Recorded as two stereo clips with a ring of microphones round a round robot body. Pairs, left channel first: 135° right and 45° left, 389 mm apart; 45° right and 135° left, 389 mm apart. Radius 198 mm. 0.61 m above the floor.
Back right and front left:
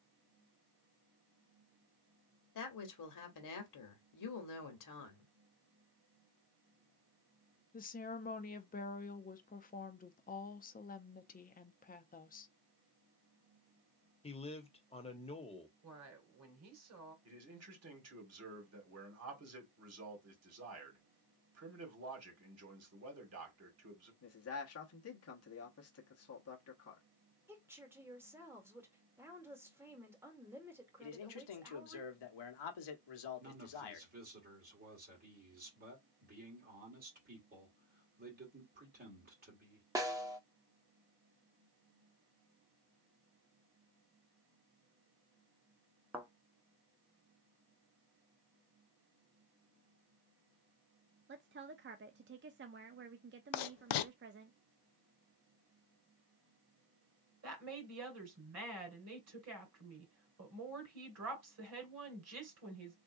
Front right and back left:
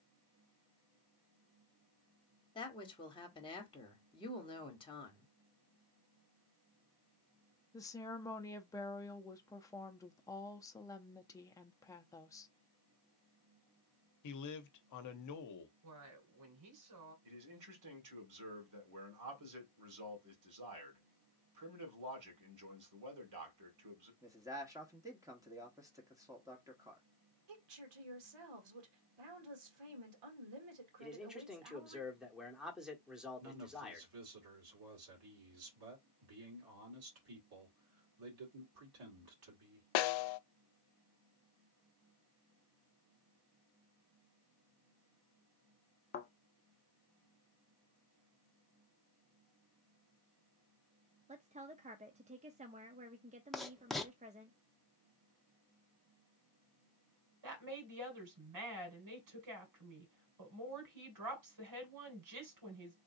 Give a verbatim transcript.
That which will happen after, you will know in time. The ceremony of burial was performed with all solemnity and pathos. He lived on a knoll. Why, when he saw... It is interesting to observe that where an opposite result is desired, primitive logic enjoins the weather doctor to observe... Missus Ashe often did come to the office to consult Doctor Carr. Picture to yourselves what boundless fame and unlimited credit... It is interesting to observe that where an opposite result is desired... None of these visitors was at ease, but being honest people, they didn't pretend to be. Let's tell the carpet to take us somewhere where we can get the money for Mother's present. That made the others mad, and they took after me. But Mord, he drops the head one just when his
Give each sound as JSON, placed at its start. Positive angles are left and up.
{"t": 2.5, "sound": "a woman speaking", "azimuth_deg": -120, "distance_m": 1.4}
{"t": 7.7, "sound": "a woman speaking", "azimuth_deg": -115, "distance_m": 0.6}
{"t": 14.2, "sound": "a man speaking", "azimuth_deg": -65, "distance_m": 0.9}
{"t": 15.8, "sound": "a woman speaking", "azimuth_deg": 95, "distance_m": 2.5}
{"t": 17.2, "sound": "a man speaking", "azimuth_deg": 95, "distance_m": 2.0}
{"t": 24.2, "sound": "a man speaking", "azimuth_deg": -150, "distance_m": 1.2}
{"t": 27.5, "sound": "a woman speaking", "azimuth_deg": 130, "distance_m": 1.9}
{"t": 31.0, "sound": "a man speaking", "azimuth_deg": -135, "distance_m": 1.1}
{"t": 33.4, "sound": "a man speaking", "azimuth_deg": 110, "distance_m": 2.0}
{"t": 40.0, "sound": "a snare drum", "azimuth_deg": -35, "distance_m": 0.6}
{"t": 46.1, "sound": "a thud", "azimuth_deg": -35, "distance_m": 0.5}
{"t": 51.3, "sound": "a woman speaking", "azimuth_deg": 80, "distance_m": 0.6}
{"t": 53.5, "sound": "writing", "azimuth_deg": -135, "distance_m": 0.6}
{"t": 57.4, "sound": "a woman speaking", "azimuth_deg": 95, "distance_m": 2.5}